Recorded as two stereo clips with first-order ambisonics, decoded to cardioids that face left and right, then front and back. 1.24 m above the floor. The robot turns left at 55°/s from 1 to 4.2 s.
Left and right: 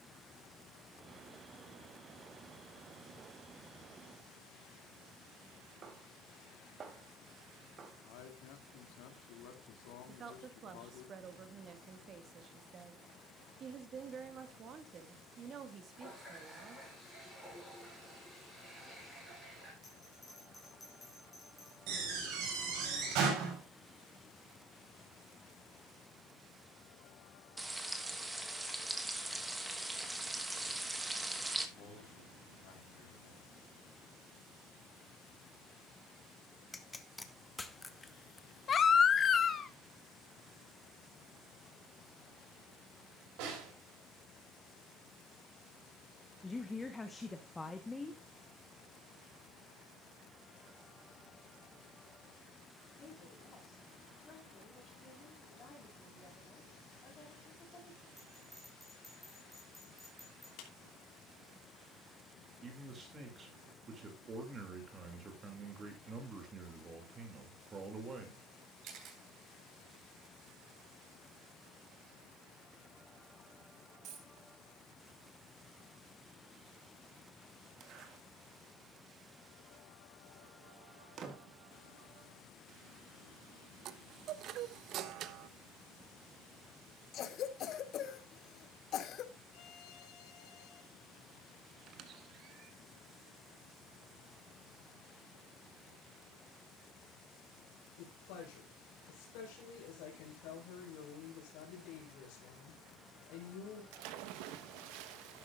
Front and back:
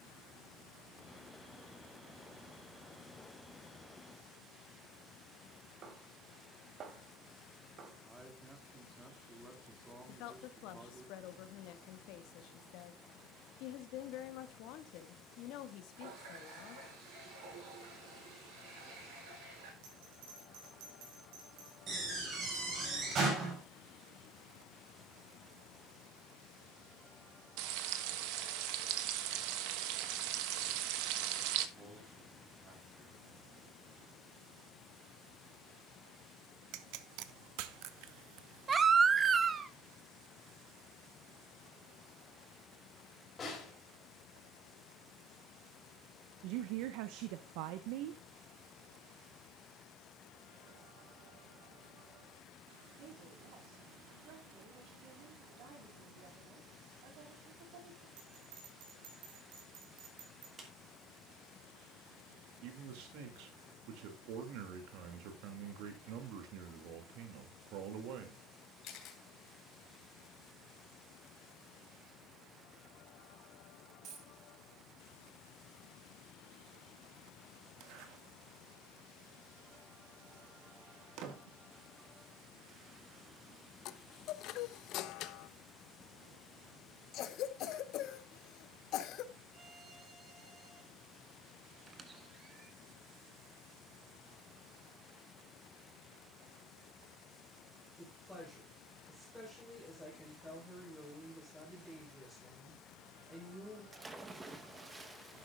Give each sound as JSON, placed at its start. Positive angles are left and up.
{"t": 5.8, "sound": "a snare drum", "azimuth_deg": -145, "distance_m": 1.4}
{"t": 8.0, "sound": "a man speaking", "azimuth_deg": 100, "distance_m": 2.5}
{"t": 10.1, "sound": "a woman speaking", "azimuth_deg": -30, "distance_m": 1.6}
{"t": 16.0, "sound": "a running tap", "azimuth_deg": -175, "distance_m": 9.0}
{"t": 19.8, "sound": "a bell", "azimuth_deg": 175, "distance_m": 6.5}
{"t": 21.9, "sound": "a door slam", "azimuth_deg": -125, "distance_m": 6.0}
{"t": 27.6, "sound": "frying", "azimuth_deg": -170, "distance_m": 1.2}
{"t": 31.8, "sound": "a man speaking", "azimuth_deg": 115, "distance_m": 6.0}
{"t": 36.7, "sound": "a pop", "azimuth_deg": 170, "distance_m": 0.9}
{"t": 38.7, "sound": "a baby crying", "azimuth_deg": 130, "distance_m": 0.8}
{"t": 43.4, "sound": "a snare drum", "azimuth_deg": -70, "distance_m": 4.5}
{"t": 46.4, "sound": "a woman speaking", "azimuth_deg": 170, "distance_m": 1.0}
{"t": 52.9, "sound": "a woman speaking", "azimuth_deg": 160, "distance_m": 6.5}
{"t": 58.2, "sound": "a bell", "azimuth_deg": -175, "distance_m": 6.0}
{"t": 60.6, "sound": "a clap", "azimuth_deg": 115, "distance_m": 3.0}
{"t": 62.6, "sound": "a man speaking", "azimuth_deg": -160, "distance_m": 2.5}
{"t": 68.8, "sound": "a camera shutter", "azimuth_deg": -45, "distance_m": 3.0}
{"t": 74.0, "sound": "a dropped coin", "azimuth_deg": -135, "distance_m": 2.0}
{"t": 77.8, "sound": "a zipper", "azimuth_deg": -145, "distance_m": 1.7}
{"t": 83.8, "sound": "a chime", "azimuth_deg": -40, "distance_m": 0.7}
{"t": 87.1, "sound": "a cough", "azimuth_deg": 40, "distance_m": 1.4}
{"t": 89.5, "sound": "a violin", "azimuth_deg": 105, "distance_m": 2.5}
{"t": 91.9, "sound": "a squeak", "azimuth_deg": -120, "distance_m": 1.6}
{"t": 98.0, "sound": "a woman speaking", "azimuth_deg": 90, "distance_m": 4.5}
{"t": 103.9, "sound": "a splash", "azimuth_deg": -100, "distance_m": 1.0}